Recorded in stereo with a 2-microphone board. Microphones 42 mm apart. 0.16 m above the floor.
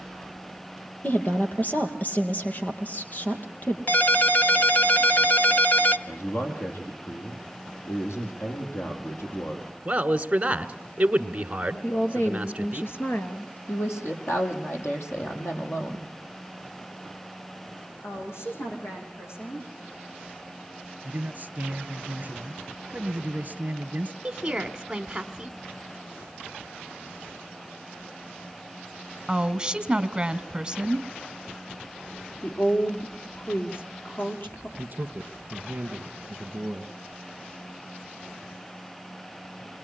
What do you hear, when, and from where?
1.0 s a woman speaking: 40° left (ahead or behind), 4.5 m
3.9 s a ringtone: 40° left (ahead or behind), 1.0 m
6.1 s a man speaking: 70° left (ahead or behind), 5 m
9.8 s a man speaking: 30° right (ahead or behind), 1.7 m
11.8 s a woman speaking: 65° left (ahead or behind), 3 m
13.7 s a woman speaking: 65° left (ahead or behind), 5 m
18.0 s a woman speaking: 80° left, 10 m
21.1 s a man speaking: 40° right (ahead or behind), 2.5 m
24.2 s a woman speaking: 15° right (ahead or behind), 1.5 m
29.3 s a woman speaking: 20° right (ahead or behind), 1.4 m
32.4 s a woman speaking: 55° left (ahead or behind), 3.5 m
34.8 s a man speaking: 40° right (ahead or behind), 3 m